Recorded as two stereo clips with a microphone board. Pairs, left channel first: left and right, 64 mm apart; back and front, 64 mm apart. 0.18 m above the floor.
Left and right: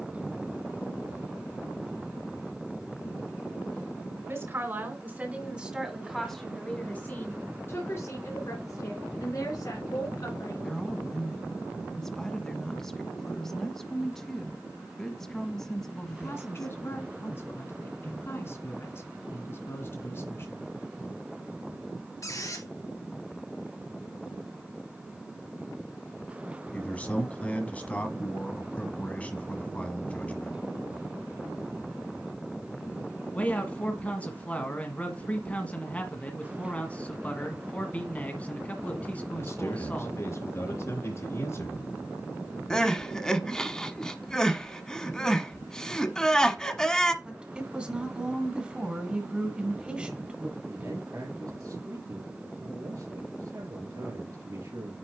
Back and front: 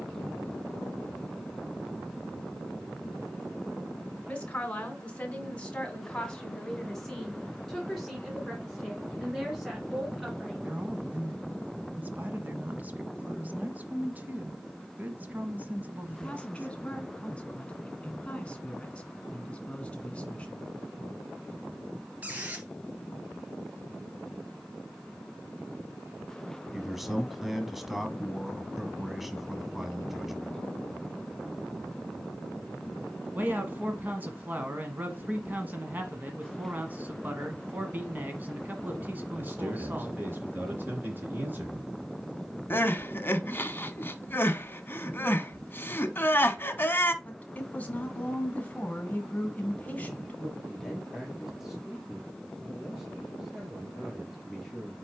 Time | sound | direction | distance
4.3 | a woman speaking | 120° right | 2 m
10.6 | a woman speaking | 10° left | 1.1 m
16.1 | a woman speaking | 115° left | 1.8 m
22.2 | a squeak | 60° left | 2.0 m
26.7 | a man speaking | 80° left | 1.0 m
33.3 | a man speaking | 35° left | 1.3 m
39.4 | a man speaking | 50° left | 3 m
42.7 | crying | 165° left | 0.8 m
47.2 | a woman speaking | 145° right | 1.7 m
50.7 | a man speaking | 85° right | 4 m